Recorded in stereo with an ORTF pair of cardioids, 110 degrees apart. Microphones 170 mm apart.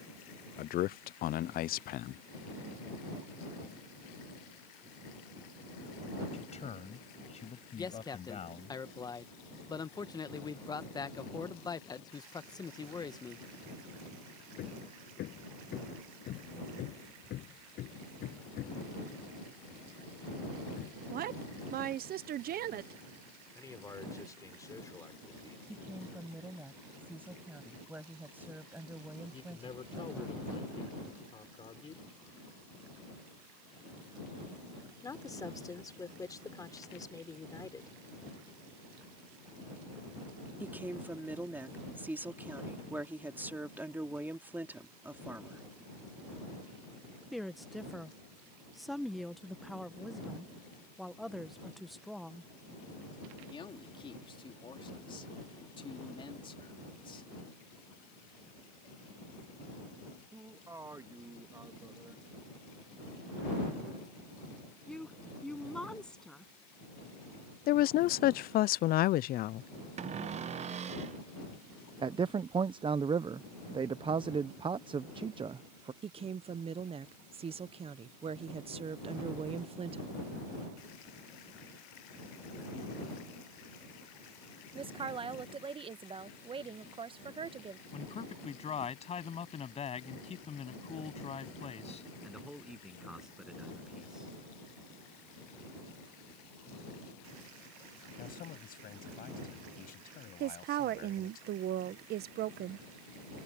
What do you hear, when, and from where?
0.6 s a man speaking: 60° left
6.3 s a man speaking: 40° left
7.8 s a man speaking: 25° left
14.6 s hammering: 70° left
21.1 s a woman speaking: 60° right
23.6 s a man speaking: 20° left
25.7 s a woman speaking: 10° right
29.3 s a man speaking: 30° left
35.0 s a woman speaking: 20° left
40.6 s a woman speaking: 10° right
47.3 s a woman speaking: straight ahead
53.5 s a man speaking: 30° left
60.3 s a man speaking: 15° right
64.9 s a woman speaking: 5° left
67.7 s a woman speaking: 60° left
70.0 s a cupboard door: 40° right
72.0 s a man speaking: 30° right
76.0 s a woman speaking: 35° right
84.8 s a woman speaking: 30° right
87.9 s a man speaking: 40° left
92.2 s a man speaking: 5° right
98.2 s a man speaking: 55° left
100.4 s a woman speaking: 65° right